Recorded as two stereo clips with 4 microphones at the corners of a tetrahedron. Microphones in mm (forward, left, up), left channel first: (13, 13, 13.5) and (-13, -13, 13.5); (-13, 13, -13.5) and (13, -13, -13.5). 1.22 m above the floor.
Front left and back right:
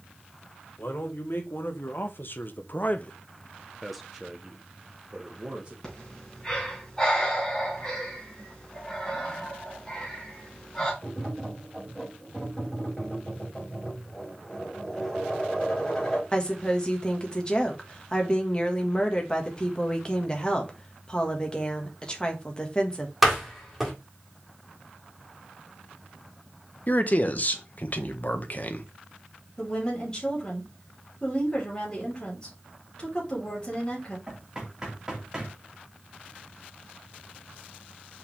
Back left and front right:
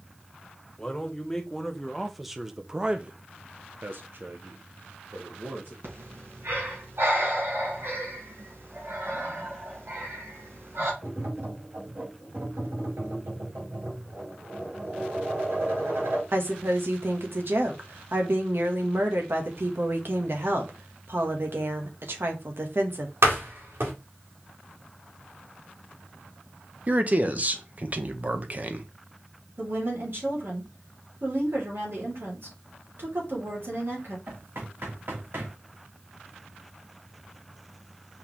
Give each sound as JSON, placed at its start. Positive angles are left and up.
{"t": 0.8, "sound": "a man speaking", "azimuth_deg": 60, "distance_m": 1.7}
{"t": 5.8, "sound": "breathing", "azimuth_deg": -30, "distance_m": 3.5}
{"t": 11.0, "sound": "tapping", "azimuth_deg": -35, "distance_m": 4.0}
{"t": 16.3, "sound": "a woman speaking", "azimuth_deg": -25, "distance_m": 1.7}
{"t": 23.2, "sound": "a door slam", "azimuth_deg": -50, "distance_m": 3.5}
{"t": 26.9, "sound": "a man speaking", "azimuth_deg": 5, "distance_m": 1.1}
{"t": 29.6, "sound": "a woman speaking", "azimuth_deg": -25, "distance_m": 4.0}
{"t": 34.3, "sound": "knocking", "azimuth_deg": -65, "distance_m": 3.0}